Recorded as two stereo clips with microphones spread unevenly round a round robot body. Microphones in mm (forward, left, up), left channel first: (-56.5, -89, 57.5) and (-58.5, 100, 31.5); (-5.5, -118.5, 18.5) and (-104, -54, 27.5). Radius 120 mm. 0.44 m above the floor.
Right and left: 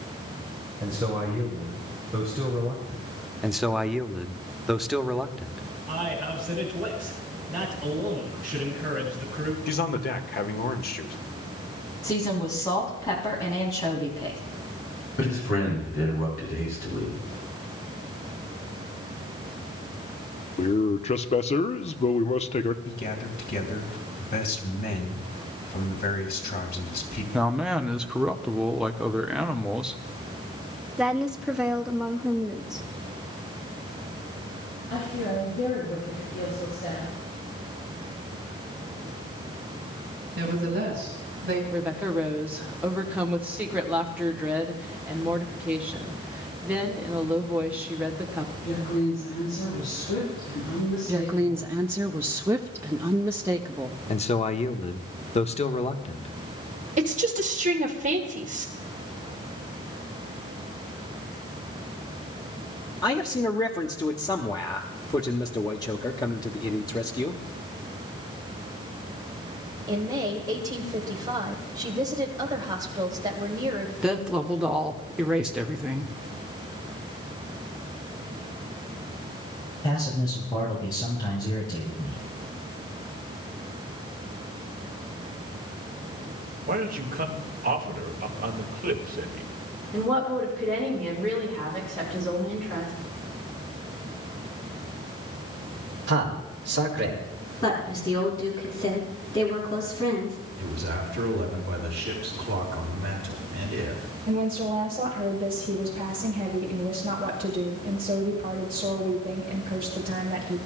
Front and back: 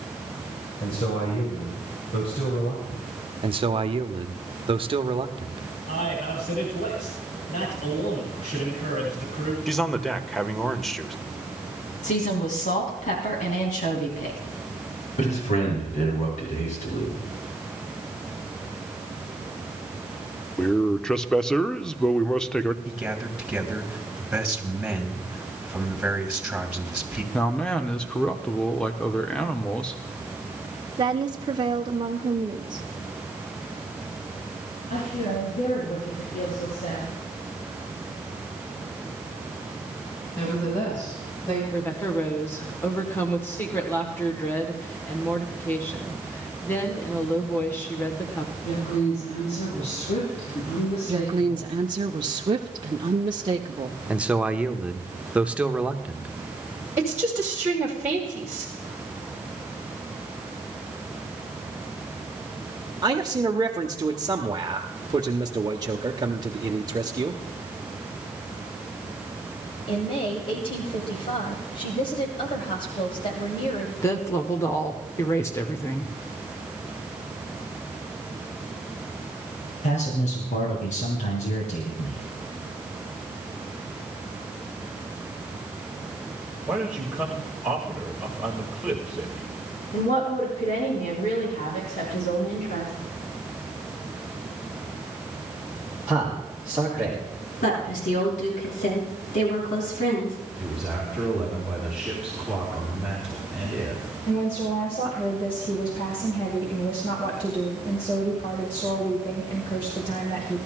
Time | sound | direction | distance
0.8 | a man speaking | 15° left | 2.5 m
3.4 | a man speaking | 170° left | 1.0 m
5.9 | a man speaking | 5° left | 7.5 m
9.7 | a man speaking | 120° right | 1.4 m
12.0 | a woman speaking | 15° right | 3.5 m
15.2 | a man speaking | 35° right | 7.5 m
20.6 | a man speaking | 100° right | 0.8 m
22.9 | a man speaking | 130° right | 3 m
27.3 | a man speaking | 30° left | 0.7 m
31.0 | a woman speaking | 165° left | 0.9 m
34.9 | a woman speaking | 40° right | 5 m
40.4 | a woman speaking | 40° left | 6 m
41.7 | a woman speaking | 25° left | 1.5 m
48.6 | a woman speaking | 55° right | 6.5 m
51.1 | a woman speaking | 145° left | 0.8 m
54.1 | a man speaking | 135° right | 1.0 m
57.0 | a woman speaking | 75° left | 1.7 m
63.0 | a man speaking | 160° right | 1.1 m
69.9 | a woman speaking | 20° left | 1.9 m
74.0 | a woman speaking | 15° left | 1.0 m
79.8 | a man speaking | 15° right | 2.5 m
86.7 | a man speaking | 60° left | 1.9 m
89.9 | a woman speaking | straight ahead | 5 m
96.1 | a man speaking | 65° left | 3.5 m
97.6 | a woman speaking | 15° right | 6 m
100.6 | a man speaking | 60° left | 3.5 m
104.3 | a woman speaking | 30° left | 4 m